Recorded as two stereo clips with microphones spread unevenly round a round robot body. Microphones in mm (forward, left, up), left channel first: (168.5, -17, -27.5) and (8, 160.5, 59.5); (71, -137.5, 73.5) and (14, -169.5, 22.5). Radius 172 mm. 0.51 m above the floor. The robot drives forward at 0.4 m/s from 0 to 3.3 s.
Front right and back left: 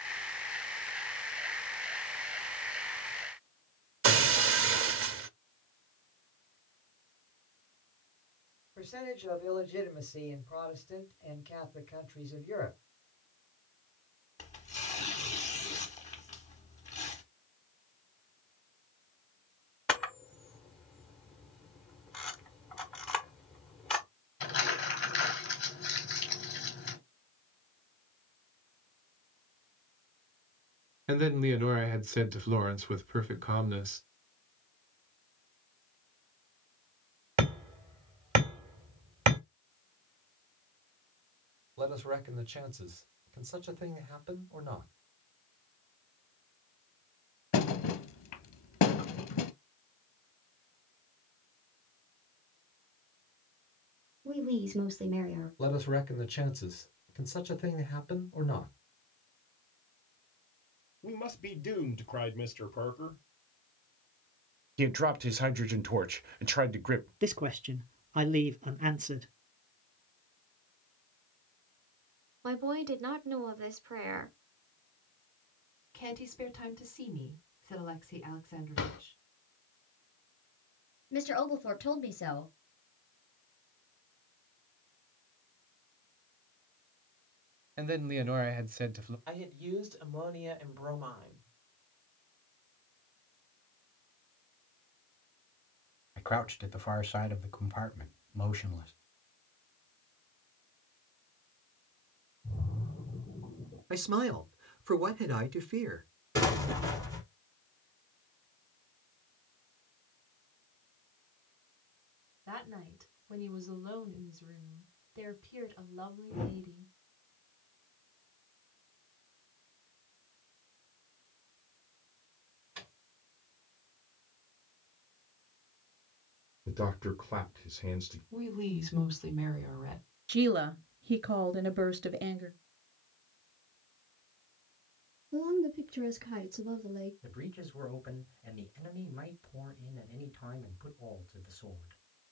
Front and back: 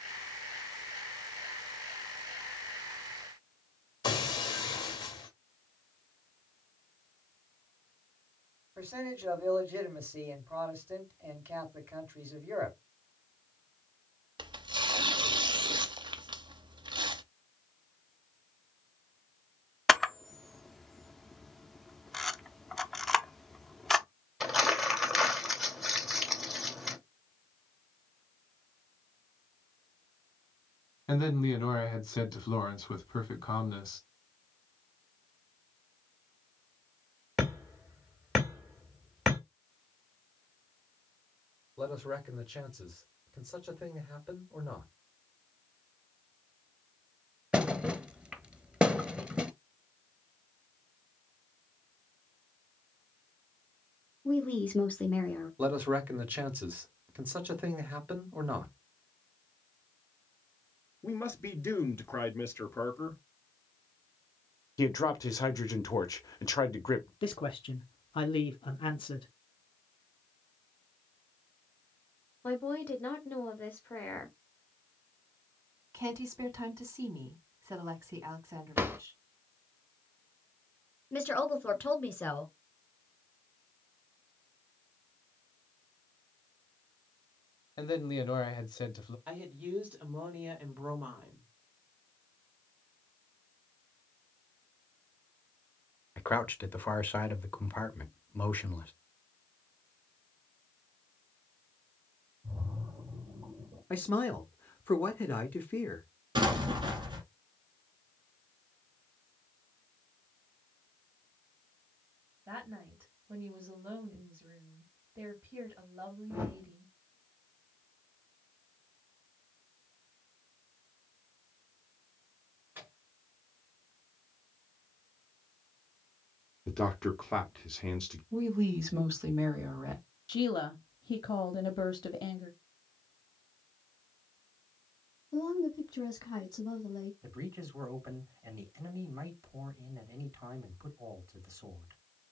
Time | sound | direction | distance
4.0 | breaking glass | 90° left | 0.5 m
8.8 | a man speaking | 110° right | 3.5 m
14.4 | tearing paper | 130° right | 0.6 m
19.9 | a camera shutter | 110° right | 0.8 m
24.4 | crumpling | 85° right | 3 m
31.1 | a man speaking | 95° left | 1.2 m
37.4 | hammering | 145° left | 1.8 m
41.8 | a man speaking | 145° left | 1.9 m
47.5 | a thud | 50° right | 0.8 m
54.2 | a woman speaking | 150° right | 1.1 m
55.6 | a man speaking | 110° right | 2 m
61.0 | a man speaking | 55° right | 2.0 m
64.8 | a man speaking | 100° left | 0.6 m
67.2 | a man speaking | 60° left | 0.8 m
72.4 | a woman speaking | 135° left | 0.9 m
75.9 | a woman speaking | 125° right | 3 m
78.8 | a drawer | 95° right | 0.9 m
81.1 | a woman speaking | 55° right | 1.8 m
87.8 | a man speaking | 75° left | 0.7 m
89.3 | a woman speaking | 175° left | 1.9 m
96.2 | a man speaking | 85° right | 1.2 m
102.4 | a splash | 130° right | 3 m
103.9 | a man speaking | 150° left | 0.7 m
106.3 | an explosion | 170° right | 1.3 m
112.5 | a woman speaking | 165° left | 2.5 m
116.3 | a whoosh | 130° right | 2 m
122.8 | a microwave | 165° left | 1.5 m
126.7 | a man speaking | 130° right | 1.2 m
128.3 | a woman speaking | 135° right | 2.5 m
130.3 | a woman speaking | 85° left | 0.7 m
135.3 | a woman speaking | 85° left | 1.2 m
137.2 | a man speaking | 120° right | 3.5 m